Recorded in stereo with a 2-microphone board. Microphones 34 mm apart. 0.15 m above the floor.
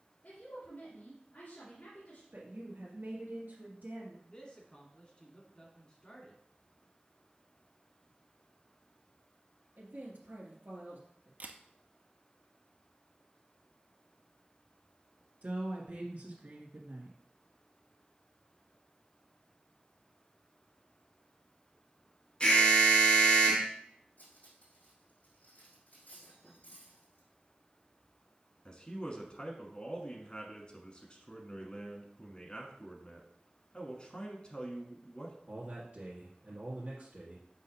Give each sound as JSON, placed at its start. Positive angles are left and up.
{"t": 0.2, "sound": "a woman speaking", "side_deg": 45, "distance_m": 2.5}
{"t": 2.3, "sound": "a woman speaking", "side_deg": -55, "distance_m": 2.0}
{"t": 4.3, "sound": "a man speaking", "side_deg": 25, "distance_m": 1.5}
{"t": 9.8, "sound": "a man speaking", "side_deg": -60, "distance_m": 2.0}
{"t": 11.4, "sound": "a camera shutter", "side_deg": -50, "distance_m": 0.6}
{"t": 15.4, "sound": "a woman speaking", "side_deg": -50, "distance_m": 1.9}
{"t": 22.4, "sound": "an alarm", "side_deg": 30, "distance_m": 2.0}
{"t": 24.2, "sound": "cutlery clinking", "side_deg": 55, "distance_m": 3.5}
{"t": 28.6, "sound": "a man speaking", "side_deg": 30, "distance_m": 1.1}
{"t": 35.5, "sound": "a man speaking", "side_deg": -45, "distance_m": 1.7}